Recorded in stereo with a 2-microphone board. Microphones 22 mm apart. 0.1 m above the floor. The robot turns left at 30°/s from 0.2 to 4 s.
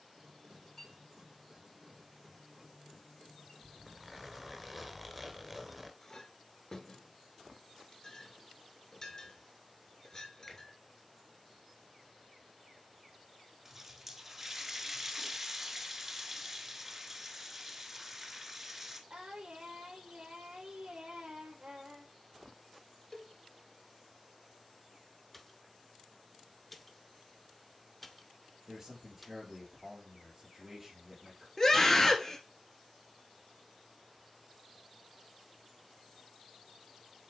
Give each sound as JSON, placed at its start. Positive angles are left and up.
{"t": 0.8, "sound": "a clink", "side_deg": -5, "distance_m": 3.0}
{"t": 3.6, "sound": "a zipper", "side_deg": 0, "distance_m": 0.7}
{"t": 6.0, "sound": "a clink", "side_deg": 25, "distance_m": 0.8}
{"t": 10.5, "sound": "a finger snap", "side_deg": 10, "distance_m": 1.2}
{"t": 13.7, "sound": "a running tap", "side_deg": -20, "distance_m": 1.0}
{"t": 19.1, "sound": "singing", "side_deg": -60, "distance_m": 2.5}
{"t": 23.1, "sound": "a cowbell", "side_deg": 25, "distance_m": 1.0}
{"t": 25.3, "sound": "a pop", "side_deg": 5, "distance_m": 0.6}
{"t": 28.7, "sound": "a man speaking", "side_deg": -20, "distance_m": 2.5}
{"t": 31.6, "sound": "a scream", "side_deg": 20, "distance_m": 1.4}